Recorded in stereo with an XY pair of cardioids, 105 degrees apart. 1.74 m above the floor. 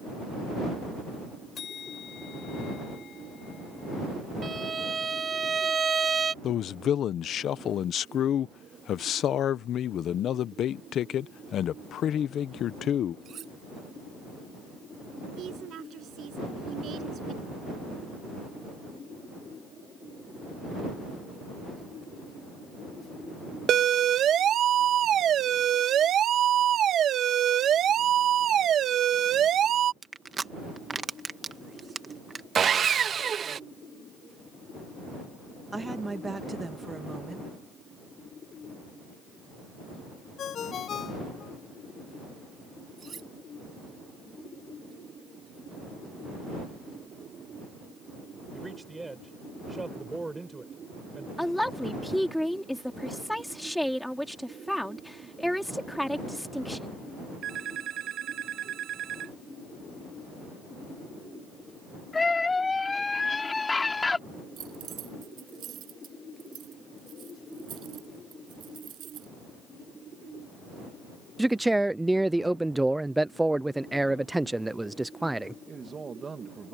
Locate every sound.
1.6 s a bell: 55° left
4.4 s a violin: 35° right
6.4 s a man speaking: 65° left
13.2 s cutlery clinking: 55° right
15.4 s a woman speaking: 65° right
23.7 s a siren: 65° right
30.0 s crushing: 30° right
32.5 s sawing: 50° right
35.7 s a woman speaking: 25° right
40.4 s a ringtone: 60° left
43.0 s cutlery clinking: 40° right
48.5 s a man speaking: 15° right
51.4 s a woman speaking: 5° left
57.4 s a phone ringing: 65° right
62.1 s a scream: 25° left
64.6 s keys jangling: 65° right
71.4 s a man speaking: 10° right
75.7 s a man speaking: 35° right